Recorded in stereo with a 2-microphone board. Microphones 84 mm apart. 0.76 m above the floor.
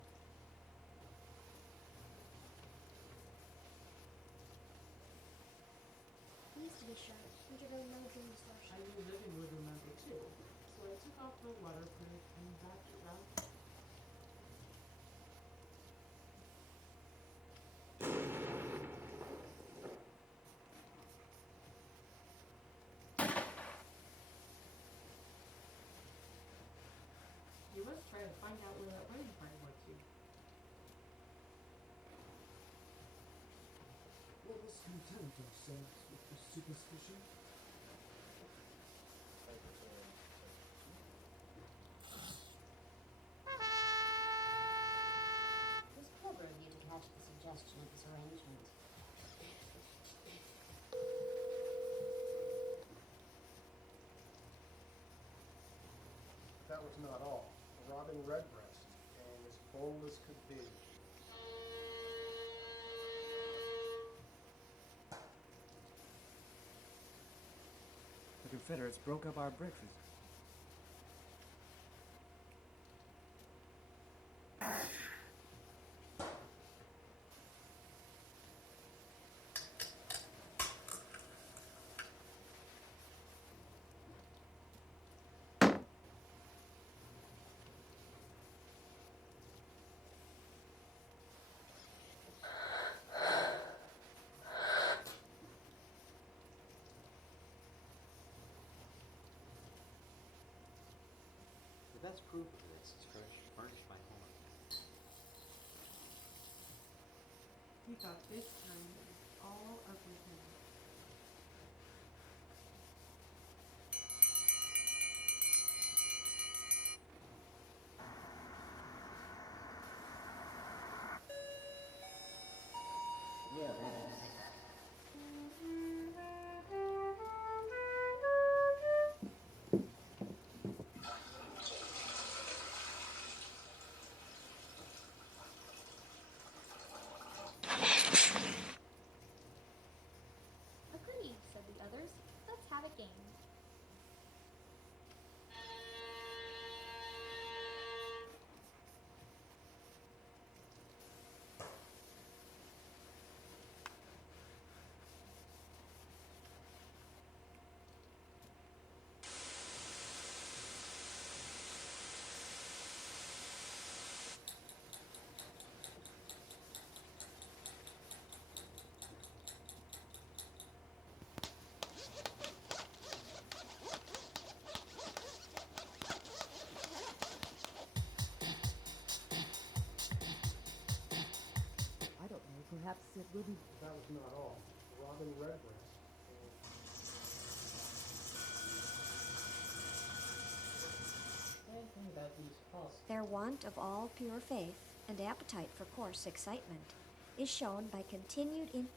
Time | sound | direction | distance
6.5 | a woman speaking | 60° left (ahead or behind) | 8.5 m
8.7 | a woman speaking | 50° left (ahead or behind) | 6.5 m
13.4 | tapping | 45° left (ahead or behind) | 1.8 m
18.0 | an explosion | 25° right (ahead or behind) | 1.0 m
23.2 | a gunshot | 15° left (ahead or behind) | 1.2 m
27.7 | a woman speaking | 85° left | 6.5 m
34.4 | a man speaking | 65° left (ahead or behind) | 5.5 m
39.5 | tearing paper | 85° right | 2 m
43.5 | a trumpet | 50° right (ahead or behind) | 0.6 m
45.9 | a woman speaking | 70° left (ahead or behind) | 4 m
49.0 | a snare drum | 75° left (ahead or behind) | 10 m
50.9 | a phone ringing | 65° right (ahead or behind) | 0.6 m
56.6 | a man speaking | 40° left (ahead or behind) | 4.5 m
61.3 | a violin | 50° left (ahead or behind) | 3.5 m
65.1 | a gunshot | 45° right (ahead or behind) | 1.2 m
68.4 | a man speaking | 25° left (ahead or behind) | 1.2 m
74.6 | a gunshot | 15° right (ahead or behind) | 0.8 m
76.2 | a gunshot | 25° left (ahead or behind) | 5 m
79.5 | a pop | 25° left (ahead or behind) | 3.5 m
85.6 | a door slam | 5° right (ahead or behind) | 0.6 m
92.4 | breathing | 55° left (ahead or behind) | 3 m
95.0 | tearing paper | 45° left (ahead or behind) | 3.5 m
101.9 | a man speaking | 65° left (ahead or behind) | 1.8 m
104.7 | a running tap | 70° left (ahead or behind) | 3.5 m
107.9 | a woman speaking | 40° left (ahead or behind) | 7 m
113.9 | a bell | 15° right (ahead or behind) | 0.5 m
118.0 | a bird | 50° left (ahead or behind) | 0.6 m
121.3 | a doorbell | 25° left (ahead or behind) | 2 m
125.1 | a flute | 25° left (ahead or behind) | 5.5 m
129.2 | running footsteps | 25° right (ahead or behind) | 1.0 m
130.9 | a toilet flushing | 35° left (ahead or behind) | 8.5 m
137.6 | a sneeze | 10° right (ahead or behind) | 0.6 m
140.9 | a woman speaking | 65° right (ahead or behind) | 1.7 m
145.5 | a violin | 5° left (ahead or behind) | 3.5 m
151.6 | a gunshot | 35° left (ahead or behind) | 1.9 m
153.8 | crushing | 10° left (ahead or behind) | 1.3 m
159.2 | a hiss | centre (ahead or behind) | 1.3 m
164.5 | ticking | 85° left | 5 m
171.2 | a zipper | centre (ahead or behind) | 0.6 m
178.0 | a snare drum | 65° right (ahead or behind) | 1.2 m
182.2 | a woman speaking | 35° right (ahead or behind) | 0.6 m
183.7 | a man speaking | 65° left (ahead or behind) | 3 m
186.6 | a dropped coin | 30° left (ahead or behind) | 5 m
191.6 | a man speaking | 55° left (ahead or behind) | 3.5 m
193.1 | a woman speaking | 5° right (ahead or behind) | 1.1 m